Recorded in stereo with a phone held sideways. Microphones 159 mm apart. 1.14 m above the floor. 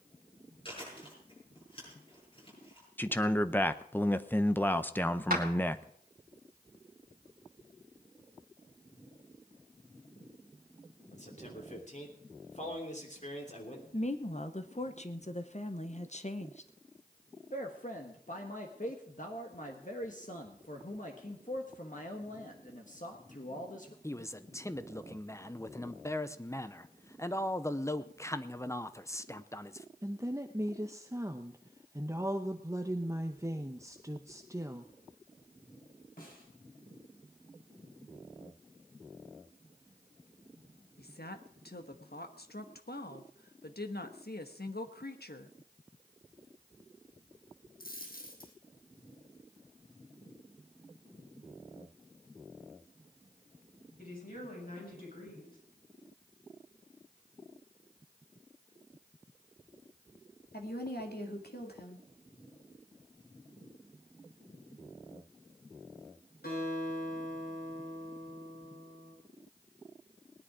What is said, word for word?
She turned her back, pulling a thin blouse down from her neck. On September fifteenth, following this experience, I went... Meanwhile, the fortunes of the family had changed. Fair friend, by my faith, thou art my very son, for whom I came forth from my own land, and have sought through all this... He was a timid-looking man with an embarrassed manner, and all the low cunning of an author stamped on his... And then it made a sound, and all the blood in my veins stood still. He sat till the clock struck twelve, but did not see a single creature. It is nearly ninety degrees. Have you any idea who killed him?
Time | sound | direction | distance
0.7 | chewing | 35° left (ahead or behind) | 7 m
3.0 | a man speaking | 10° left (ahead or behind) | 0.5 m
5.3 | a clap | 65° right (ahead or behind) | 2 m
11.1 | a man speaking | 50° left (ahead or behind) | 3 m
13.9 | a woman speaking | 45° left (ahead or behind) | 1.0 m
17.5 | a man speaking | 55° left (ahead or behind) | 1.3 m
24.0 | a man speaking | 20° left (ahead or behind) | 0.6 m
30.0 | a woman speaking | 20° right (ahead or behind) | 0.7 m
36.2 | a snare drum | 65° left (ahead or behind) | 5.5 m
41.0 | a woman speaking | 85° left | 1.2 m
47.8 | a dropped coin | 65° left (ahead or behind) | 3.5 m
54.0 | a woman speaking | 65° left (ahead or behind) | 8 m
60.5 | a woman speaking | 85° left | 2 m
66.4 | a guitar | 75° left (ahead or behind) | 10 m